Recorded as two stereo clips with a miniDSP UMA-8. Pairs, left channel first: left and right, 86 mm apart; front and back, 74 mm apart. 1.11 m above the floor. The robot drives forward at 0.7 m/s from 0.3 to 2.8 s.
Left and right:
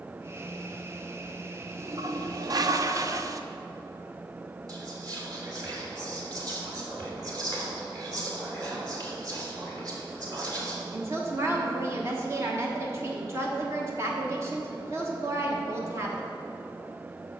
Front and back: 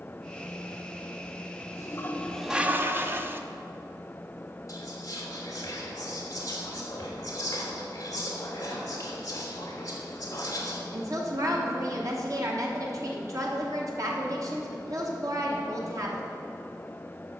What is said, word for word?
Until tomorrow, before you investigate our method of treating drug liver and tobacco addictions with pills, fluoride, and gold tablet.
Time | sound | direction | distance
1.8 | a toilet flushing | 40° right | 0.7 m
4.7 | whispering | 45° right | 3 m
10.9 | a woman speaking | 145° right | 1.1 m